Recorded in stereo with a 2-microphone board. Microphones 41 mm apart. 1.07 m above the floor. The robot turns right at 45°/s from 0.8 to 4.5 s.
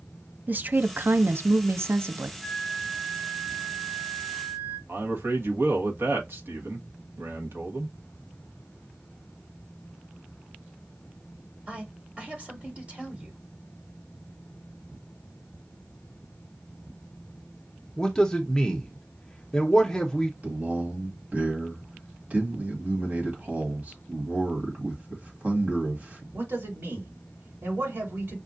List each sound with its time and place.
0.5 s a woman speaking: 135° right, 0.6 m; by 2.3 s 65° right, 0.6 m
2.4 s a flute: 155° left, 3.5 m; by 4.8 s 110° right, 3.5 m
4.9 s a man speaking: 65° right (ahead or behind), 1.2 m
11.7 s a woman speaking: 30° right (ahead or behind), 1.0 m
18.0 s a man speaking: 15° left (ahead or behind), 0.7 m
20.4 s a man speaking: 40° right (ahead or behind), 1.7 m
26.3 s a man speaking: 60° right (ahead or behind), 3 m